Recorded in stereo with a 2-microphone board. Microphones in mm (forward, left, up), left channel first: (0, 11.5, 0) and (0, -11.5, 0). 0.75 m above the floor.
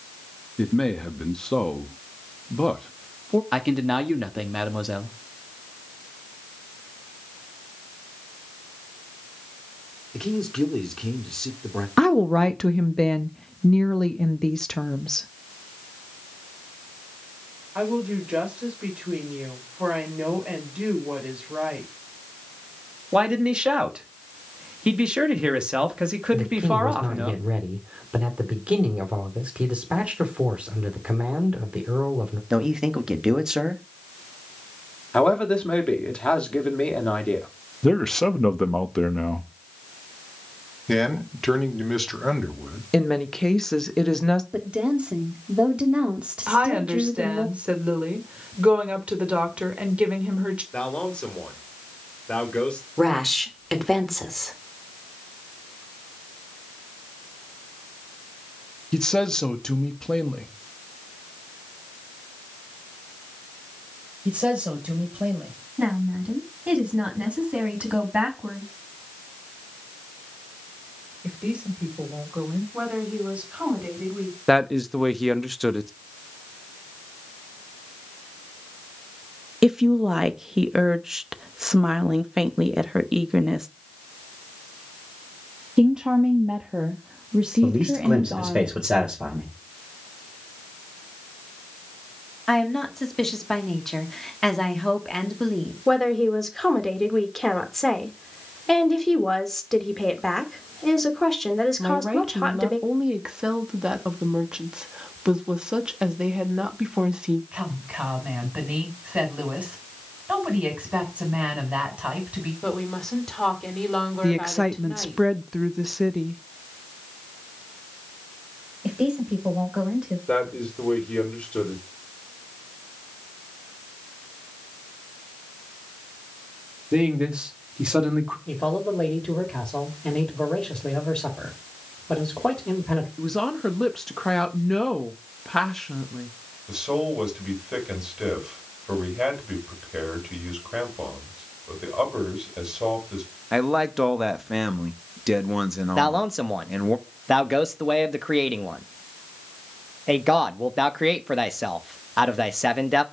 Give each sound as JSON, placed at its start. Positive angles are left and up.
{"t": 0.6, "sound": "a man speaking", "side_deg": 25, "distance_m": 0.7}
{"t": 3.5, "sound": "a man speaking", "side_deg": -10, "distance_m": 1.1}
{"t": 10.1, "sound": "a man speaking", "side_deg": 25, "distance_m": 1.9}
{"t": 12.0, "sound": "a woman speaking", "side_deg": 20, "distance_m": 0.5}
{"t": 17.8, "sound": "a woman speaking", "side_deg": -65, "distance_m": 3.5}
{"t": 23.1, "sound": "a man speaking", "side_deg": -50, "distance_m": 1.2}
{"t": 26.3, "sound": "a man speaking", "side_deg": -70, "distance_m": 2.0}
{"t": 32.5, "sound": "a man speaking", "side_deg": -30, "distance_m": 1.0}
{"t": 35.1, "sound": "a man speaking", "side_deg": 55, "distance_m": 1.6}
{"t": 37.8, "sound": "a man speaking", "side_deg": 15, "distance_m": 0.7}
{"t": 40.9, "sound": "a man speaking", "side_deg": 0, "distance_m": 1.6}
{"t": 42.9, "sound": "a woman speaking", "side_deg": 15, "distance_m": 0.9}
{"t": 44.5, "sound": "a woman speaking", "side_deg": -65, "distance_m": 1.7}
{"t": 46.5, "sound": "a woman speaking", "side_deg": -80, "distance_m": 2.0}
{"t": 50.7, "sound": "a man speaking", "side_deg": 55, "distance_m": 2.5}
{"t": 53.0, "sound": "a woman speaking", "side_deg": 5, "distance_m": 1.9}
{"t": 58.9, "sound": "a man speaking", "side_deg": 30, "distance_m": 1.0}
{"t": 64.2, "sound": "a man speaking", "side_deg": -75, "distance_m": 3.5}
{"t": 65.8, "sound": "a woman speaking", "side_deg": -80, "distance_m": 4.5}
{"t": 71.2, "sound": "a woman speaking", "side_deg": -70, "distance_m": 3.0}
{"t": 72.7, "sound": "a woman speaking", "side_deg": -80, "distance_m": 4.5}
{"t": 74.5, "sound": "a man speaking", "side_deg": 0, "distance_m": 0.5}
{"t": 79.6, "sound": "a woman speaking", "side_deg": -20, "distance_m": 0.7}
{"t": 85.8, "sound": "a woman speaking", "side_deg": -45, "distance_m": 0.9}
{"t": 87.6, "sound": "a man speaking", "side_deg": -45, "distance_m": 2.0}
{"t": 92.5, "sound": "a woman speaking", "side_deg": 15, "distance_m": 1.6}
{"t": 95.9, "sound": "a woman speaking", "side_deg": 10, "distance_m": 1.7}
{"t": 101.8, "sound": "a woman speaking", "side_deg": -40, "distance_m": 1.2}
{"t": 107.5, "sound": "a woman speaking", "side_deg": -85, "distance_m": 4.5}
{"t": 112.6, "sound": "a woman speaking", "side_deg": 20, "distance_m": 2.0}
{"t": 114.2, "sound": "a woman speaking", "side_deg": -5, "distance_m": 0.5}
{"t": 118.8, "sound": "a woman speaking", "side_deg": -50, "distance_m": 3.0}
{"t": 120.3, "sound": "a man speaking", "side_deg": 55, "distance_m": 2.0}
{"t": 126.9, "sound": "a man speaking", "side_deg": -50, "distance_m": 1.7}
{"t": 128.5, "sound": "a man speaking", "side_deg": 40, "distance_m": 1.8}
{"t": 133.2, "sound": "a woman speaking", "side_deg": 15, "distance_m": 0.8}
{"t": 136.7, "sound": "a man speaking", "side_deg": -30, "distance_m": 4.0}
{"t": 143.5, "sound": "a man speaking", "side_deg": -15, "distance_m": 0.7}
{"t": 146.0, "sound": "a man speaking", "side_deg": -5, "distance_m": 0.7}